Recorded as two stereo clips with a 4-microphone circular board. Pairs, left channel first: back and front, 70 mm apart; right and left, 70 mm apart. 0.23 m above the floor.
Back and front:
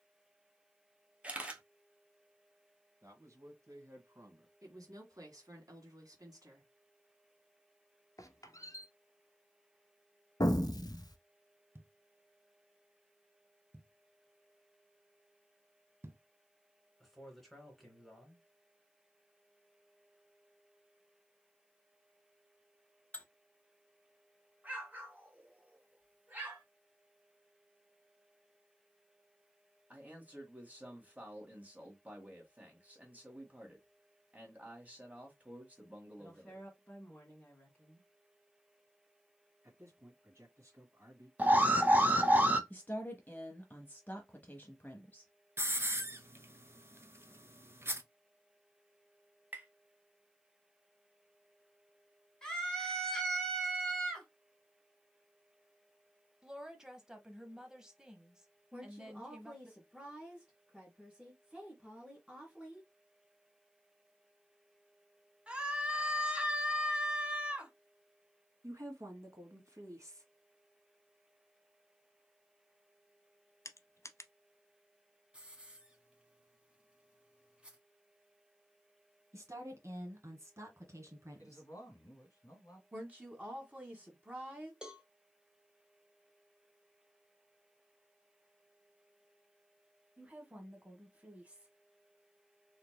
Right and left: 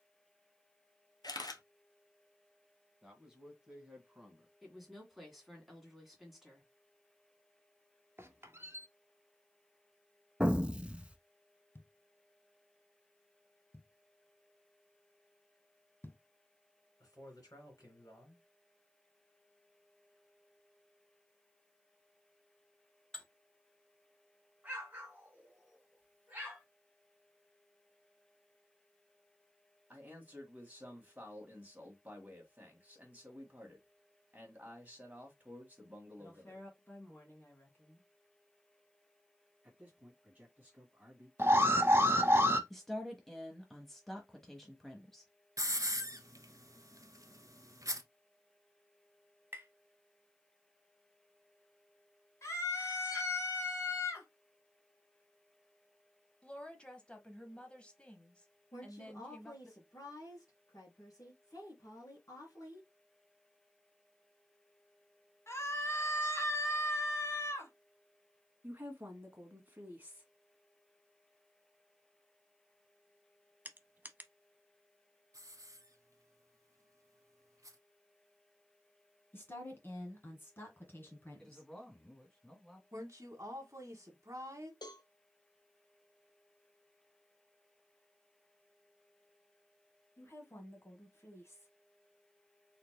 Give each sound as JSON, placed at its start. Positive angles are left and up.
{"t": 1.2, "sound": "a camera shutter", "azimuth_deg": -75, "distance_m": 0.9}
{"t": 3.0, "sound": "a man speaking", "azimuth_deg": 10, "distance_m": 1.7}
{"t": 4.6, "sound": "a woman speaking", "azimuth_deg": 0, "distance_m": 2.5}
{"t": 8.2, "sound": "a squeak", "azimuth_deg": 145, "distance_m": 0.7}
{"t": 10.4, "sound": "an explosion", "azimuth_deg": 165, "distance_m": 0.5}
{"t": 11.8, "sound": "a thud", "azimuth_deg": -45, "distance_m": 0.5}
{"t": 17.0, "sound": "a man speaking", "azimuth_deg": -90, "distance_m": 2.5}
{"t": 23.1, "sound": "dishes clattering", "azimuth_deg": -155, "distance_m": 0.9}
{"t": 24.6, "sound": "an explosion", "azimuth_deg": 45, "distance_m": 1.6}
{"t": 29.9, "sound": "a man speaking", "azimuth_deg": 45, "distance_m": 1.8}
{"t": 36.2, "sound": "a woman speaking", "azimuth_deg": -120, "distance_m": 1.8}
{"t": 39.6, "sound": "a man speaking", "azimuth_deg": 30, "distance_m": 1.8}
{"t": 41.4, "sound": "an alarm", "azimuth_deg": 55, "distance_m": 0.8}
{"t": 42.7, "sound": "a woman speaking", "azimuth_deg": -170, "distance_m": 1.0}
{"t": 45.6, "sound": "a hiss", "azimuth_deg": 55, "distance_m": 0.7}
{"t": 49.5, "sound": "tapping", "azimuth_deg": 50, "distance_m": 0.8}
{"t": 52.4, "sound": "a scream", "azimuth_deg": -105, "distance_m": 2.0}
{"t": 56.4, "sound": "a woman speaking", "azimuth_deg": -60, "distance_m": 0.9}
{"t": 58.7, "sound": "a woman speaking", "azimuth_deg": -85, "distance_m": 1.9}
{"t": 65.5, "sound": "a scream", "azimuth_deg": -70, "distance_m": 1.3}
{"t": 68.6, "sound": "a woman speaking", "azimuth_deg": 30, "distance_m": 1.7}
{"t": 73.7, "sound": "crushing", "azimuth_deg": 145, "distance_m": 0.5}
{"t": 75.3, "sound": "a hiss", "azimuth_deg": 70, "distance_m": 1.0}
{"t": 79.3, "sound": "a woman speaking", "azimuth_deg": -40, "distance_m": 2.0}
{"t": 81.4, "sound": "a man speaking", "azimuth_deg": -160, "distance_m": 2.5}
{"t": 82.9, "sound": "a woman speaking", "azimuth_deg": 60, "distance_m": 1.6}
{"t": 84.8, "sound": "a cowbell", "azimuth_deg": -80, "distance_m": 1.2}
{"t": 90.2, "sound": "a woman speaking", "azimuth_deg": -65, "distance_m": 1.5}